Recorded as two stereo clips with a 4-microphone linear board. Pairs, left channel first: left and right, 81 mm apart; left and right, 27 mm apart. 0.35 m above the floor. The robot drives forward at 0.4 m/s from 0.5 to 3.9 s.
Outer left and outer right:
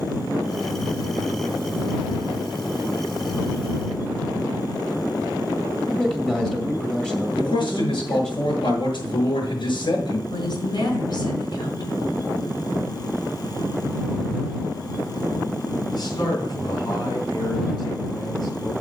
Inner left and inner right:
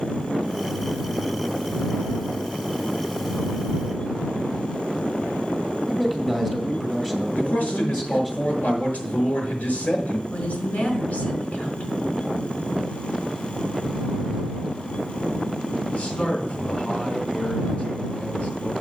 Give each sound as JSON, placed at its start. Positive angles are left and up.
{"t": 5.9, "sound": "a man speaking", "side_deg": 5, "distance_m": 2.0}
{"t": 7.3, "sound": "a man speaking", "side_deg": 80, "distance_m": 5.5}
{"t": 10.3, "sound": "a woman speaking", "side_deg": 65, "distance_m": 4.0}
{"t": 15.9, "sound": "a man speaking", "side_deg": 60, "distance_m": 3.5}